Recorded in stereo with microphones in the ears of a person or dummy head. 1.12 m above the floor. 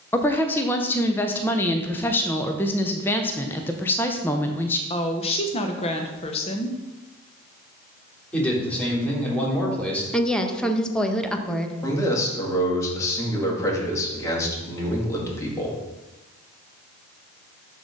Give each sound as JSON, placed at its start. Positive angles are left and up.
{"t": 0.1, "sound": "a woman speaking", "side_deg": 5, "distance_m": 0.7}
{"t": 4.9, "sound": "a woman speaking", "side_deg": 25, "distance_m": 0.9}
{"t": 8.3, "sound": "a man speaking", "side_deg": 10, "distance_m": 3.0}
{"t": 10.1, "sound": "a woman speaking", "side_deg": 5, "distance_m": 0.9}
{"t": 11.8, "sound": "a man speaking", "side_deg": 20, "distance_m": 2.5}